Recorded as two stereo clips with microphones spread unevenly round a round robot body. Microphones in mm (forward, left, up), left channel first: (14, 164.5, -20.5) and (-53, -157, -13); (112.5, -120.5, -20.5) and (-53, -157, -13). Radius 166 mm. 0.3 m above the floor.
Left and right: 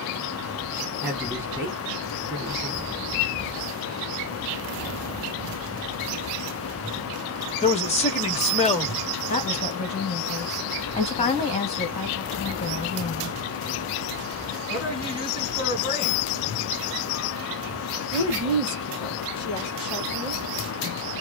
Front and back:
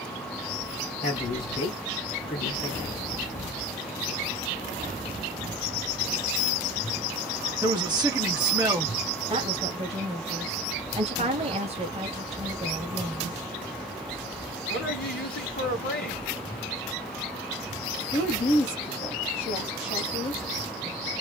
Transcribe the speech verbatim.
After this cake, pretty good. There was a sickening smell. That was what Virginia was. And she finally answered by touching her brain again. What are you using for a brain? Who are these people? She asked sharply.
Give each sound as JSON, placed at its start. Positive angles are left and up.
{"t": 1.0, "sound": "a woman speaking", "azimuth_deg": -5, "distance_m": 2.0}
{"t": 7.6, "sound": "a man speaking", "azimuth_deg": 115, "distance_m": 1.2}
{"t": 9.3, "sound": "a woman speaking", "azimuth_deg": 140, "distance_m": 1.6}
{"t": 14.7, "sound": "a woman speaking", "azimuth_deg": 20, "distance_m": 2.0}
{"t": 18.1, "sound": "a woman speaking", "azimuth_deg": 15, "distance_m": 1.3}